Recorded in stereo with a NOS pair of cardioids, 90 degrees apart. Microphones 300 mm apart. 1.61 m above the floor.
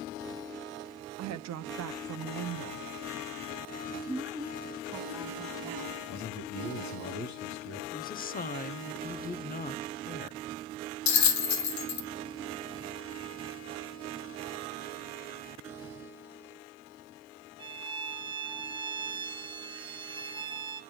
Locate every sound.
1.2 s a woman speaking: 65° right, 0.8 m
4.0 s a woman speaking: 10° right, 2.5 m
6.1 s a man speaking: 70° left, 2.5 m
7.9 s a woman speaking: 30° left, 0.8 m
11.1 s a bell: 70° left, 1.4 m
17.6 s a violin: 15° right, 1.0 m